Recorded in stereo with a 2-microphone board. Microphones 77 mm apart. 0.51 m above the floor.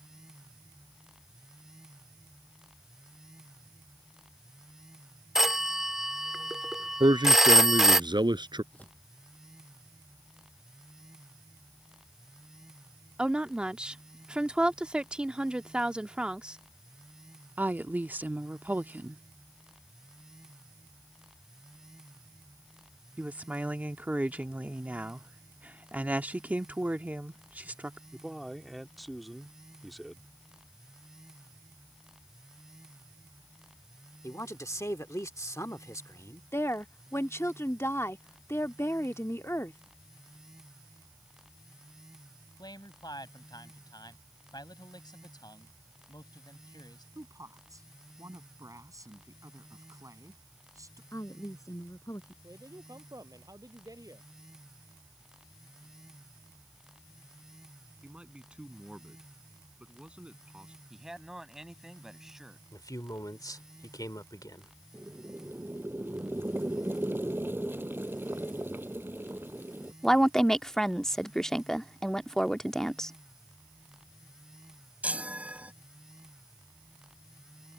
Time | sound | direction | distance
5.3 | a phone ringing | 5° right (ahead or behind) | ?
7.0 | a man speaking | 70° right (ahead or behind) | ?
8.7 | tearing paper | 20° left (ahead or behind) | ?
13.2 | a woman speaking | 15° right (ahead or behind) | ?
17.6 | a woman speaking | 25° right (ahead or behind) | ?
23.2 | a woman speaking | 20° right (ahead or behind) | ?
28.1 | a man speaking | centre (ahead or behind) | ?
34.2 | a woman speaking | 40° left (ahead or behind) | ?
36.5 | a woman speaking | 35° left (ahead or behind) | ?
42.6 | a man speaking | 65° left (ahead or behind) | ?
47.1 | a woman speaking | 45° right (ahead or behind) | ?
51.1 | a woman speaking | 45° left (ahead or behind) | ?
52.4 | a man speaking | 50° right (ahead or behind) | ?
58.0 | a man speaking | 15° right (ahead or behind) | ?
60.9 | a man speaking | 5° right (ahead or behind) | ?
62.7 | a man speaking | 55° left (ahead or behind) | ?
64.9 | boiling | 25° right (ahead or behind) | ?
70.0 | a woman speaking | 5° left (ahead or behind) | ?
75.0 | a chime | 20° right (ahead or behind) | ?